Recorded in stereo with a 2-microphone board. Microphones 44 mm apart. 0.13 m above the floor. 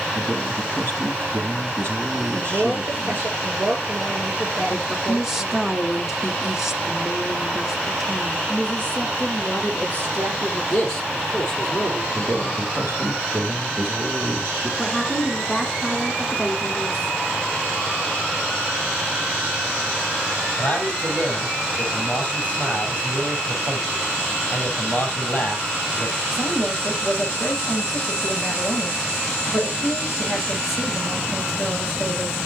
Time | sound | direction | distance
0.1 | a man speaking | 60° right (ahead or behind) | 3.5 m
2.3 | a woman speaking | 55° right (ahead or behind) | 9 m
4.7 | a woman speaking | 5° right (ahead or behind) | 1.3 m
8.5 | a woman speaking | 40° right (ahead or behind) | 5 m
10.7 | a man speaking | 15° left (ahead or behind) | 5.5 m
12.2 | a man speaking | 55° right (ahead or behind) | 3 m
14.8 | a woman speaking | centre (ahead or behind) | 1.7 m
20.6 | a man speaking | 35° left (ahead or behind) | 4 m
26.3 | a woman speaking | 10° right (ahead or behind) | 8.5 m